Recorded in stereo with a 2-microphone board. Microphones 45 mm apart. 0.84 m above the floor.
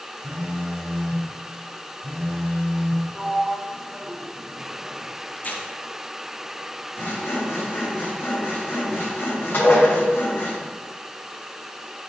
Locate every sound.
0.2 s a phone buzzing: 10° right (ahead or behind), 3 m
3.1 s a sliding door: 10° right (ahead or behind), 0.9 m
5.3 s tearing paper: 40° left (ahead or behind), 0.9 m
7.0 s sawing: 55° left (ahead or behind), 1.7 m
9.5 s dishes clattering: 60° left (ahead or behind), 3 m